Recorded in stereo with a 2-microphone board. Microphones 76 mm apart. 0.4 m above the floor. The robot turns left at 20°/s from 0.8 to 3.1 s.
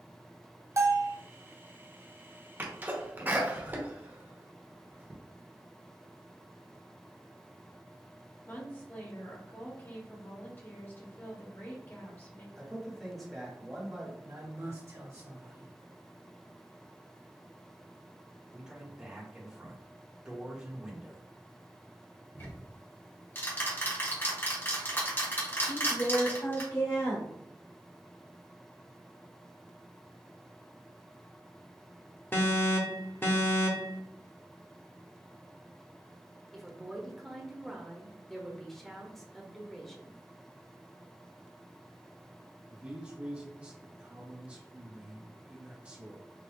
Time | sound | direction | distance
0.8 | a bell | 40° right (ahead or behind) | 0.8 m
2.6 | a sneeze | 25° right (ahead or behind) | 0.8 m
8.4 | a woman speaking | 25° left (ahead or behind) | 0.9 m
12.6 | a man speaking | centre (ahead or behind) | 1.2 m
14.2 | a man speaking | 40° right (ahead or behind) | 1.7 m
18.5 | a man speaking | 10° right (ahead or behind) | 1.4 m
22.4 | ticking | 30° left (ahead or behind) | 1.9 m
25.7 | a woman speaking | 45° left (ahead or behind) | 1.0 m
32.3 | an alarm | 30° left (ahead or behind) | 0.7 m
36.5 | a woman speaking | 5° left (ahead or behind) | 0.9 m
42.7 | a man speaking | 20° right (ahead or behind) | 1.4 m